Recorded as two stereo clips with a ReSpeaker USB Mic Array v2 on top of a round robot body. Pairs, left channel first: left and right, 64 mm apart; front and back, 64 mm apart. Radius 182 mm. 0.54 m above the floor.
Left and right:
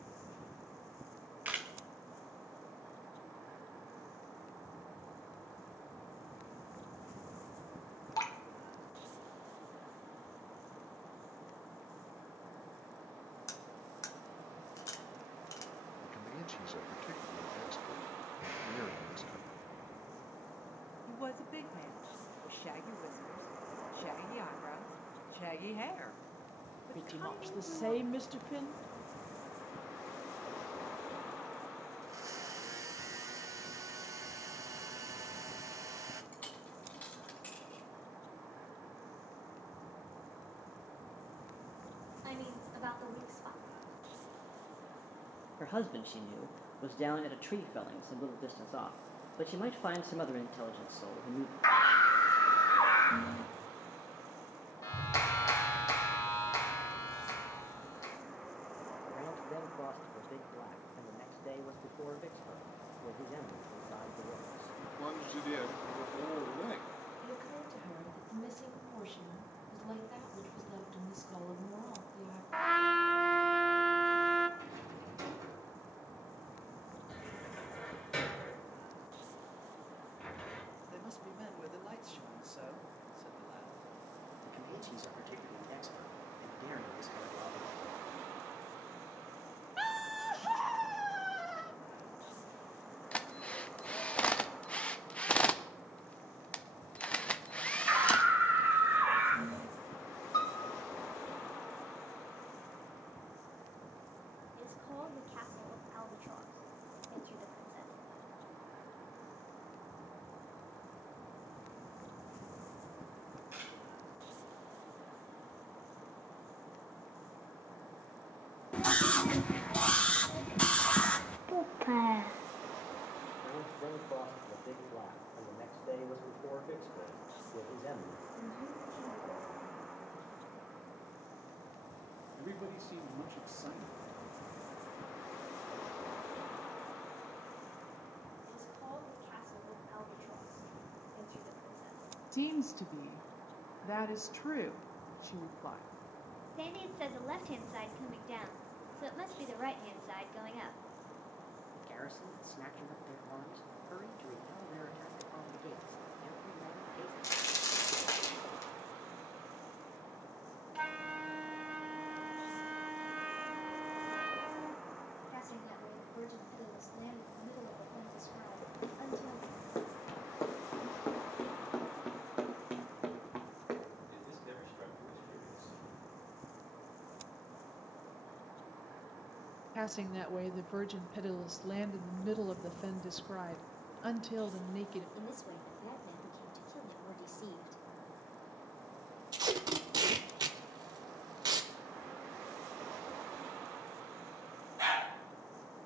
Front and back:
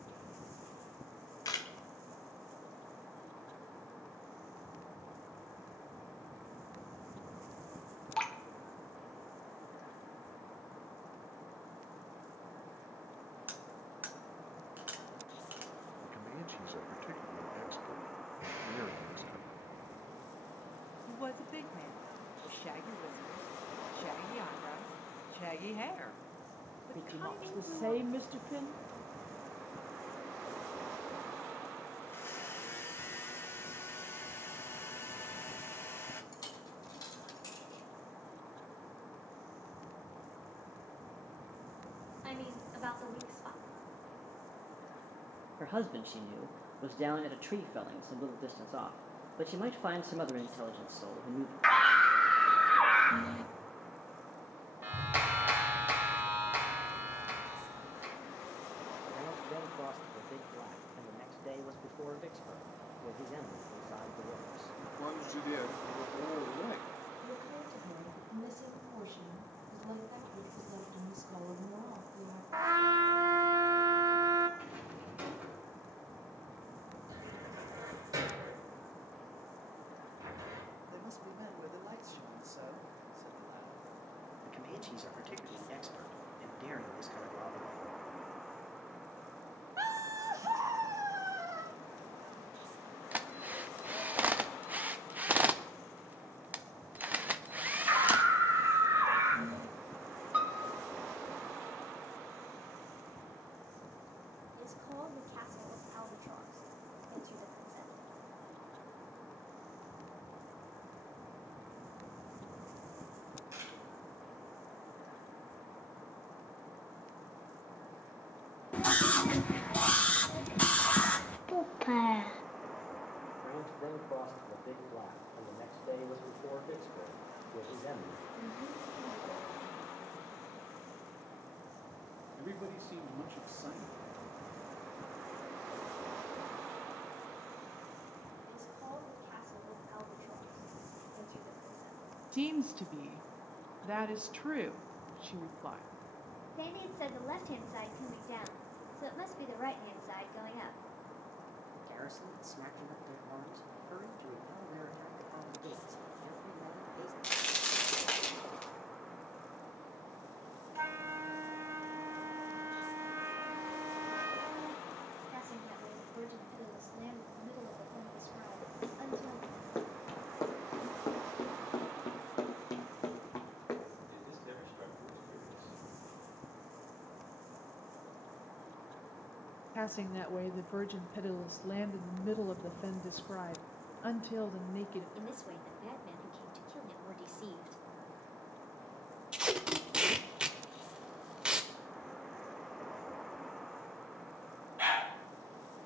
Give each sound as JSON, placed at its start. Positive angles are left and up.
{"t": 1.4, "sound": "a camera shutter", "azimuth_deg": -25, "distance_m": 0.5}
{"t": 8.2, "sound": "dripping", "azimuth_deg": 75, "distance_m": 1.8}
{"t": 13.5, "sound": "cutlery clinking", "azimuth_deg": 120, "distance_m": 1.2}
{"t": 16.0, "sound": "a man speaking", "azimuth_deg": 155, "distance_m": 0.9}
{"t": 18.4, "sound": "an explosion", "azimuth_deg": -135, "distance_m": 3.5}
{"t": 21.1, "sound": "a woman speaking", "azimuth_deg": 45, "distance_m": 1.1}
{"t": 26.9, "sound": "a woman speaking", "azimuth_deg": 175, "distance_m": 1.0}
{"t": 32.0, "sound": "a blender", "azimuth_deg": -55, "distance_m": 0.8}
{"t": 36.3, "sound": "a dropped coin", "azimuth_deg": 20, "distance_m": 1.8}
{"t": 42.2, "sound": "a woman speaking", "azimuth_deg": -110, "distance_m": 3.5}
{"t": 45.6, "sound": "a man speaking", "azimuth_deg": 135, "distance_m": 1.1}
{"t": 51.6, "sound": "a scream", "azimuth_deg": 80, "distance_m": 4.5}
{"t": 54.8, "sound": "a clap", "azimuth_deg": 125, "distance_m": 3.0}
{"t": 59.1, "sound": "a man speaking", "azimuth_deg": 95, "distance_m": 1.2}
{"t": 64.8, "sound": "a man speaking", "azimuth_deg": 30, "distance_m": 1.3}
{"t": 67.2, "sound": "a woman speaking", "azimuth_deg": 180, "distance_m": 4.5}
{"t": 72.5, "sound": "a trumpet", "azimuth_deg": 175, "distance_m": 1.6}
{"t": 74.6, "sound": "a rattle", "azimuth_deg": -115, "distance_m": 9.5}
{"t": 77.1, "sound": "a cupboard door", "azimuth_deg": 170, "distance_m": 6.0}
{"t": 80.9, "sound": "a man speaking", "azimuth_deg": -170, "distance_m": 1.7}
{"t": 84.4, "sound": "a man speaking", "azimuth_deg": -105, "distance_m": 2.0}
{"t": 89.8, "sound": "laughter", "azimuth_deg": 180, "distance_m": 1.3}
{"t": 93.1, "sound": "a drill", "azimuth_deg": 140, "distance_m": 1.1}
{"t": 97.9, "sound": "a scream", "azimuth_deg": -145, "distance_m": 3.5}
{"t": 100.3, "sound": "a piano", "azimuth_deg": 110, "distance_m": 3.0}
{"t": 104.6, "sound": "a woman speaking", "azimuth_deg": -150, "distance_m": 1.3}
{"t": 107.1, "sound": "a cat meowing", "azimuth_deg": 80, "distance_m": 2.5}
{"t": 113.5, "sound": "a camera shutter", "azimuth_deg": -140, "distance_m": 7.0}
{"t": 118.7, "sound": "a scream", "azimuth_deg": 40, "distance_m": 0.9}
{"t": 121.5, "sound": "a child speaking", "azimuth_deg": -65, "distance_m": 0.7}
{"t": 123.4, "sound": "a man speaking", "azimuth_deg": 35, "distance_m": 1.9}
{"t": 128.3, "sound": "a woman speaking", "azimuth_deg": -120, "distance_m": 9.5}
{"t": 132.4, "sound": "a man speaking", "azimuth_deg": -130, "distance_m": 1.4}
{"t": 138.5, "sound": "a woman speaking", "azimuth_deg": -140, "distance_m": 4.5}
{"t": 142.3, "sound": "a woman speaking", "azimuth_deg": 115, "distance_m": 1.0}
{"t": 146.6, "sound": "a woman speaking", "azimuth_deg": -20, "distance_m": 1.9}
{"t": 151.8, "sound": "a man speaking", "azimuth_deg": 155, "distance_m": 1.5}
{"t": 157.2, "sound": "a crack", "azimuth_deg": 70, "distance_m": 2.0}
{"t": 160.8, "sound": "a flute", "azimuth_deg": -160, "distance_m": 0.7}
{"t": 165.3, "sound": "a woman speaking", "azimuth_deg": 125, "distance_m": 4.0}
{"t": 168.6, "sound": "running footsteps", "azimuth_deg": 65, "distance_m": 2.0}
{"t": 174.1, "sound": "a man speaking", "azimuth_deg": -130, "distance_m": 9.0}
{"t": 179.8, "sound": "a woman speaking", "azimuth_deg": -10, "distance_m": 0.9}
{"t": 185.2, "sound": "a woman speaking", "azimuth_deg": 105, "distance_m": 1.9}
{"t": 189.3, "sound": "tape being pulled", "azimuth_deg": -105, "distance_m": 0.7}
{"t": 194.8, "sound": "a dog barking", "azimuth_deg": -120, "distance_m": 9.5}